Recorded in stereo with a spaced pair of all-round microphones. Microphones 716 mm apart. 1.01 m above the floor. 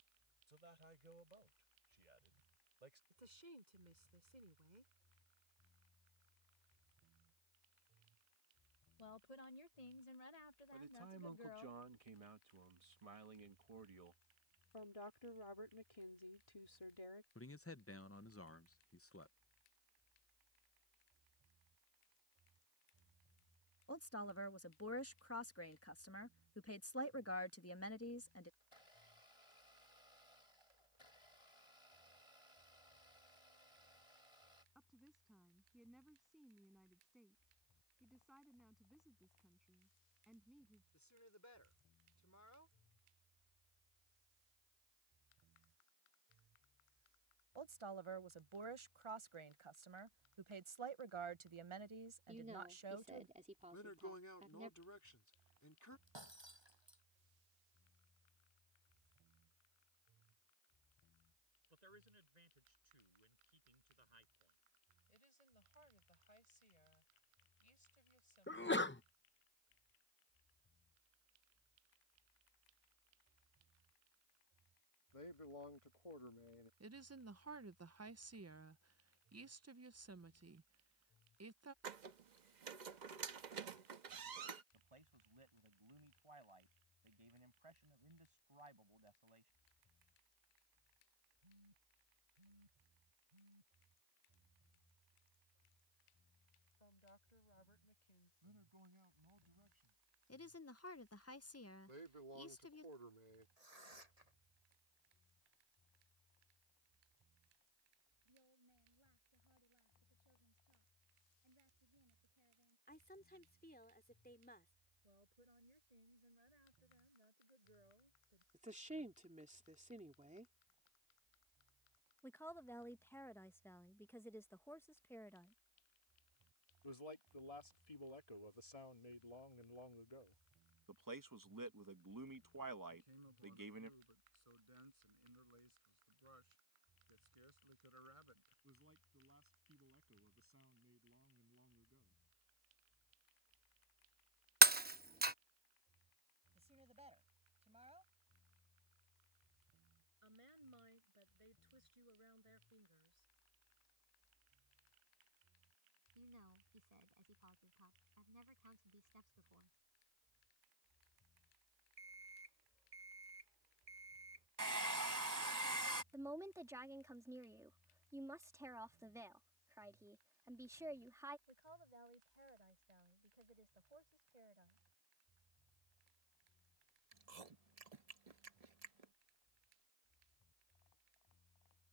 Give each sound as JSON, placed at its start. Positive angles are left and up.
{"t": 0.5, "sound": "a man speaking", "side_deg": -85}
{"t": 3.1, "sound": "a woman speaking", "side_deg": -90}
{"t": 9.0, "sound": "a woman speaking", "side_deg": 60}
{"t": 10.7, "sound": "a man speaking", "side_deg": -55}
{"t": 14.7, "sound": "a woman speaking", "side_deg": 50}
{"t": 17.4, "sound": "a man speaking", "side_deg": 20}
{"t": 23.9, "sound": "a woman speaking", "side_deg": 20}
{"t": 28.6, "sound": "a blender", "side_deg": 45}
{"t": 34.8, "sound": "a woman speaking", "side_deg": 0}
{"t": 40.9, "sound": "a woman speaking", "side_deg": 25}
{"t": 47.5, "sound": "a woman speaking", "side_deg": -45}
{"t": 52.3, "sound": "a woman speaking", "side_deg": -10}
{"t": 53.7, "sound": "a man speaking", "side_deg": 25}
{"t": 56.1, "sound": "breaking glass", "side_deg": -35}
{"t": 61.7, "sound": "a man speaking", "side_deg": -70}
{"t": 65.1, "sound": "a woman speaking", "side_deg": 65}
{"t": 68.5, "sound": "a sneeze", "side_deg": 15}
{"t": 75.1, "sound": "a man speaking", "side_deg": 50}
{"t": 76.8, "sound": "a woman speaking", "side_deg": -25}
{"t": 81.8, "sound": "a squeak", "side_deg": -85}
{"t": 84.7, "sound": "a man speaking", "side_deg": -45}
{"t": 91.4, "sound": "a phone buzzing", "side_deg": -85}
{"t": 96.8, "sound": "a woman speaking", "side_deg": 80}
{"t": 98.4, "sound": "a man speaking", "side_deg": -45}
{"t": 100.3, "sound": "a woman speaking", "side_deg": 20}
{"t": 101.9, "sound": "a man speaking", "side_deg": -70}
{"t": 103.6, "sound": "tearing paper", "side_deg": -60}
{"t": 108.2, "sound": "a woman speaking", "side_deg": -40}
{"t": 112.9, "sound": "a woman speaking", "side_deg": 15}
{"t": 115.0, "sound": "a woman speaking", "side_deg": -60}
{"t": 118.5, "sound": "a woman speaking", "side_deg": -10}
{"t": 122.2, "sound": "a woman speaking", "side_deg": 5}
{"t": 126.8, "sound": "a man speaking", "side_deg": 55}
{"t": 130.9, "sound": "a man speaking", "side_deg": -30}
{"t": 132.9, "sound": "a man speaking", "side_deg": -50}
{"t": 138.6, "sound": "a man speaking", "side_deg": -20}
{"t": 144.6, "sound": "breaking glass", "side_deg": -15}
{"t": 146.6, "sound": "a woman speaking", "side_deg": -10}
{"t": 150.2, "sound": "a woman speaking", "side_deg": -45}
{"t": 156.2, "sound": "a woman speaking", "side_deg": -60}
{"t": 162.0, "sound": "an alarm clock", "side_deg": -80}
{"t": 164.6, "sound": "a hair dryer", "side_deg": -25}
{"t": 166.1, "sound": "a woman speaking", "side_deg": -5}
{"t": 171.5, "sound": "a woman speaking", "side_deg": -70}
{"t": 177.1, "sound": "chewing", "side_deg": -55}